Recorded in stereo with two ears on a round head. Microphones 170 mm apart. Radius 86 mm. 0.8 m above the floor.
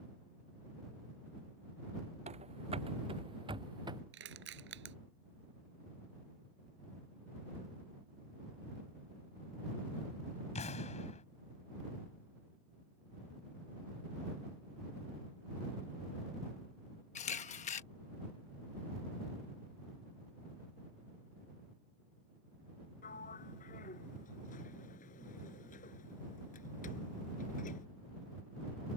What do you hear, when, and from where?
2.3 s running footsteps: 35° right (ahead or behind); by 4.0 s 25° right (ahead or behind)
4.1 s crushing: 70° right (ahead or behind)
10.6 s an explosion: 40° left (ahead or behind)
17.1 s a camera shutter: 40° left (ahead or behind)
23.0 s a sliding door: 40° left (ahead or behind)